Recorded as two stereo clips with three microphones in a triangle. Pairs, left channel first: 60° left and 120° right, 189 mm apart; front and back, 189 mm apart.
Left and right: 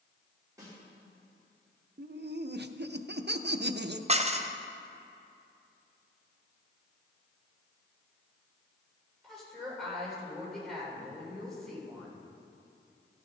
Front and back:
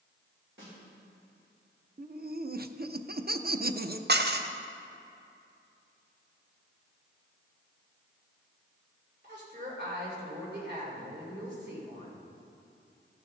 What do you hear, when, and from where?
0.6 s a snare drum: 170° left, 3.5 m
2.0 s laughter: 145° right, 0.6 m
4.1 s dishes clattering: 170° right, 0.6 m
9.2 s a woman speaking: 150° left, 3 m